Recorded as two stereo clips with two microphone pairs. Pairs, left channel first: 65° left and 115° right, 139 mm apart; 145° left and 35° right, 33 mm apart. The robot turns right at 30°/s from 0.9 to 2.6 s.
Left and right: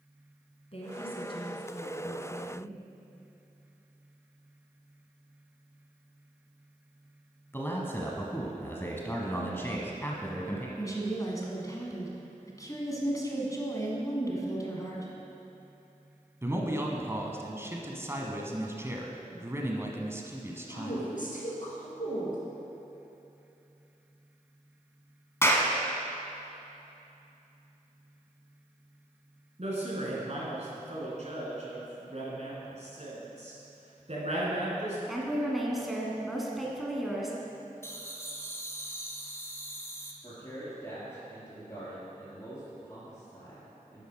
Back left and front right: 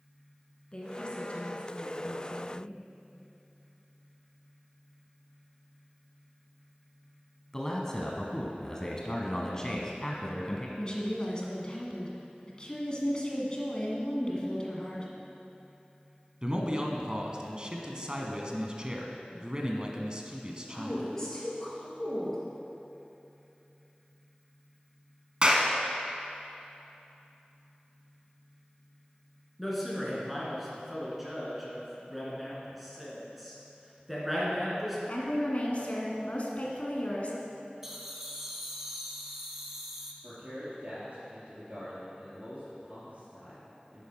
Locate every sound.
0.7 s a woman speaking: 90° left, 1.8 m; by 2.8 s 145° left, 1.8 m
7.5 s a man speaking: 115° left, 1.1 m
10.8 s a woman speaking: 110° left, 1.6 m
16.4 s a man speaking: 65° right, 1.1 m
20.7 s a woman speaking: 70° left, 3 m
25.4 s a clap: 5° left, 1.0 m
29.6 s a man speaking: 120° right, 2.5 m
35.1 s a woman speaking: 155° left, 1.6 m
37.8 s laughter: 30° left, 1.3 m
40.2 s a man speaking: straight ahead, 3.5 m